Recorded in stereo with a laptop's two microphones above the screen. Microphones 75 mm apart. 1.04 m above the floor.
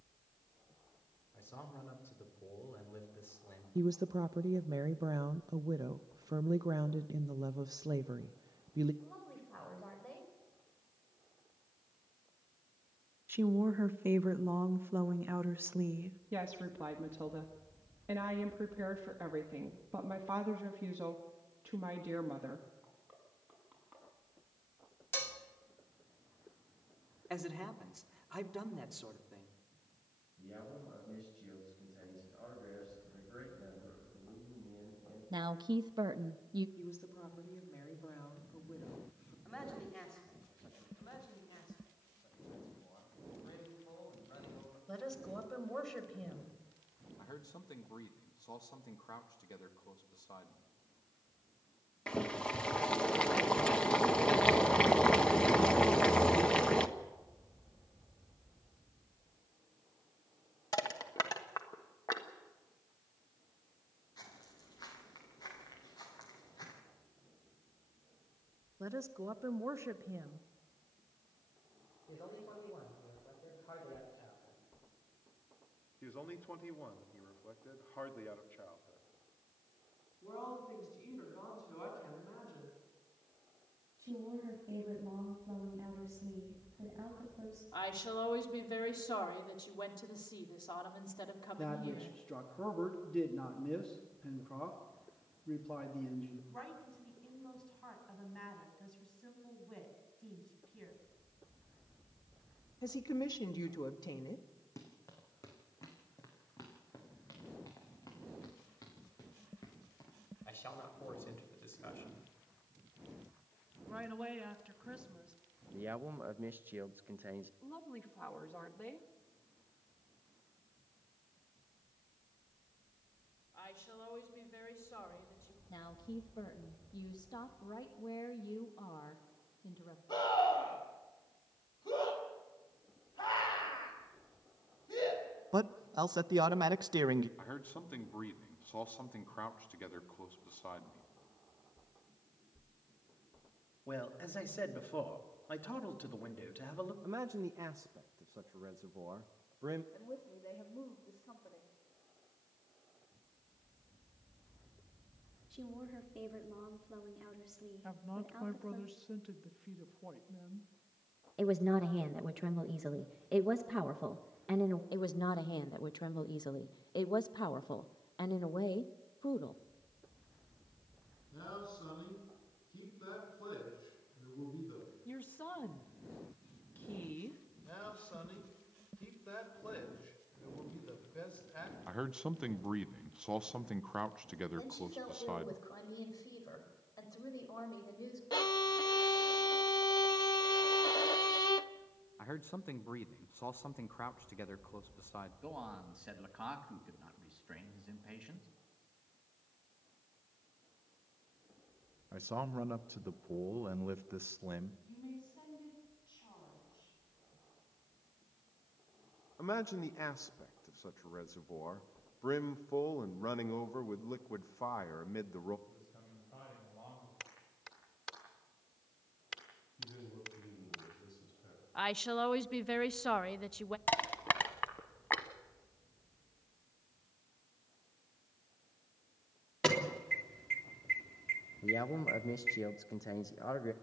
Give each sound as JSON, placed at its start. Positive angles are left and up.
{"t": 1.3, "sound": "a man speaking", "side_deg": 30, "distance_m": 4.0}
{"t": 3.8, "sound": "a woman speaking", "side_deg": -55, "distance_m": 0.5}
{"t": 9.0, "sound": "a woman speaking", "side_deg": 15, "distance_m": 3.5}
{"t": 13.3, "sound": "a woman speaking", "side_deg": -30, "distance_m": 0.8}
{"t": 16.3, "sound": "a woman speaking", "side_deg": -30, "distance_m": 1.6}
{"t": 22.8, "sound": "knocking", "side_deg": -10, "distance_m": 6.5}
{"t": 25.1, "sound": "dishes clattering", "side_deg": 35, "distance_m": 1.8}
{"t": 27.3, "sound": "a man speaking", "side_deg": -5, "distance_m": 2.5}
{"t": 30.4, "sound": "a man speaking", "side_deg": 5, "distance_m": 7.0}
{"t": 35.3, "sound": "a woman speaking", "side_deg": -75, "distance_m": 0.7}
{"t": 36.8, "sound": "a woman speaking", "side_deg": 40, "distance_m": 2.5}
{"t": 39.5, "sound": "a man speaking", "side_deg": 15, "distance_m": 2.5}
{"t": 41.0, "sound": "a man speaking", "side_deg": 65, "distance_m": 5.5}
{"t": 44.9, "sound": "a woman speaking", "side_deg": 5, "distance_m": 4.5}
{"t": 47.2, "sound": "a man speaking", "side_deg": 60, "distance_m": 1.7}
{"t": 52.1, "sound": "boiling", "side_deg": 15, "distance_m": 1.3}
{"t": 60.7, "sound": "crushing", "side_deg": 55, "distance_m": 1.4}
{"t": 64.2, "sound": "footsteps", "side_deg": 65, "distance_m": 8.0}
{"t": 68.8, "sound": "a woman speaking", "side_deg": -40, "distance_m": 0.8}
{"t": 72.1, "sound": "a man speaking", "side_deg": 65, "distance_m": 5.0}
{"t": 76.0, "sound": "a man speaking", "side_deg": 25, "distance_m": 2.0}
{"t": 80.2, "sound": "a woman speaking", "side_deg": 50, "distance_m": 8.5}
{"t": 84.0, "sound": "a woman speaking", "side_deg": -35, "distance_m": 5.5}
{"t": 87.7, "sound": "a woman speaking", "side_deg": 80, "distance_m": 2.5}
{"t": 91.6, "sound": "a man speaking", "side_deg": 10, "distance_m": 2.0}
{"t": 96.5, "sound": "a woman speaking", "side_deg": 10, "distance_m": 7.5}
{"t": 102.8, "sound": "a woman speaking", "side_deg": 65, "distance_m": 1.5}
{"t": 104.8, "sound": "running footsteps", "side_deg": 45, "distance_m": 4.5}
{"t": 110.5, "sound": "a man speaking", "side_deg": 35, "distance_m": 5.5}
{"t": 113.9, "sound": "a woman speaking", "side_deg": -15, "distance_m": 1.5}
{"t": 115.7, "sound": "a man speaking", "side_deg": -25, "distance_m": 0.5}
{"t": 117.6, "sound": "a woman speaking", "side_deg": 25, "distance_m": 1.5}
{"t": 123.5, "sound": "a woman speaking", "side_deg": 40, "distance_m": 2.5}
{"t": 125.7, "sound": "a woman speaking", "side_deg": 65, "distance_m": 1.5}
{"t": 130.1, "sound": "a scream", "side_deg": 80, "distance_m": 6.0}
{"t": 135.5, "sound": "a man speaking", "side_deg": -65, "distance_m": 0.5}
{"t": 137.4, "sound": "a man speaking", "side_deg": 25, "distance_m": 1.7}
{"t": 143.9, "sound": "a man speaking", "side_deg": 25, "distance_m": 2.5}
{"t": 147.0, "sound": "a man speaking", "side_deg": -45, "distance_m": 0.5}
{"t": 149.9, "sound": "a woman speaking", "side_deg": 50, "distance_m": 2.0}
{"t": 155.5, "sound": "a woman speaking", "side_deg": -5, "distance_m": 2.0}
{"t": 157.8, "sound": "a woman speaking", "side_deg": -5, "distance_m": 0.8}
{"t": 161.4, "sound": "a woman speaking", "side_deg": -5, "distance_m": 0.6}
{"t": 164.9, "sound": "a woman speaking", "side_deg": 70, "distance_m": 0.7}
{"t": 171.3, "sound": "a man speaking", "side_deg": 90, "distance_m": 9.5}
{"t": 175.1, "sound": "a woman speaking", "side_deg": 25, "distance_m": 1.5}
{"t": 177.6, "sound": "a man speaking", "side_deg": 20, "distance_m": 4.5}
{"t": 181.9, "sound": "a man speaking", "side_deg": -10, "distance_m": 0.6}
{"t": 184.6, "sound": "a woman speaking", "side_deg": 55, "distance_m": 4.5}
{"t": 188.3, "sound": "a violin", "side_deg": 65, "distance_m": 0.6}
{"t": 192.2, "sound": "a man speaking", "side_deg": 30, "distance_m": 0.6}
{"t": 195.4, "sound": "a man speaking", "side_deg": -15, "distance_m": 1.5}
{"t": 202.1, "sound": "a man speaking", "side_deg": -35, "distance_m": 0.6}
{"t": 204.8, "sound": "a woman speaking", "side_deg": 85, "distance_m": 9.5}
{"t": 209.4, "sound": "a man speaking", "side_deg": 45, "distance_m": 0.8}
{"t": 215.7, "sound": "a man speaking", "side_deg": 30, "distance_m": 6.0}
{"t": 217.2, "sound": "a clap", "side_deg": 10, "distance_m": 1.9}
{"t": 219.8, "sound": "a man speaking", "side_deg": 85, "distance_m": 6.5}
{"t": 221.8, "sound": "a woman speaking", "side_deg": 5, "distance_m": 0.6}
{"t": 223.9, "sound": "crushing", "side_deg": 25, "distance_m": 1.2}
{"t": 229.6, "sound": "an alarm", "side_deg": 10, "distance_m": 3.5}
{"t": 231.6, "sound": "a man speaking", "side_deg": 50, "distance_m": 0.6}